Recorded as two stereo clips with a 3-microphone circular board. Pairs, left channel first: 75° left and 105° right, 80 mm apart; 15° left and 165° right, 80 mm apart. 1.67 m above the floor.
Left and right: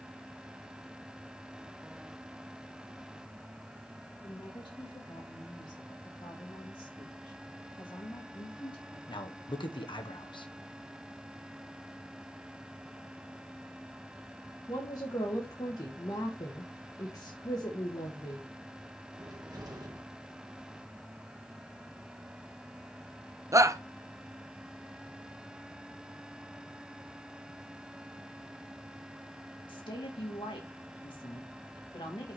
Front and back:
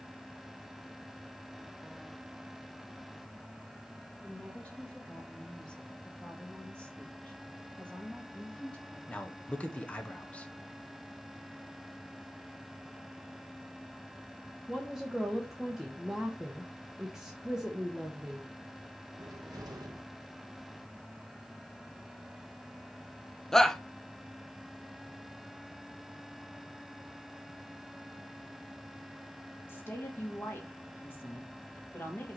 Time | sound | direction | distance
4.2 | a woman speaking | 95° left | 2.0 m
9.1 | a man speaking | 90° left | 1.0 m
14.7 | a woman speaking | 110° left | 1.2 m
19.2 | a cupboard door | 135° right | 1.3 m
23.5 | a shout | 65° right | 0.6 m
29.7 | a woman speaking | 80° left | 2.5 m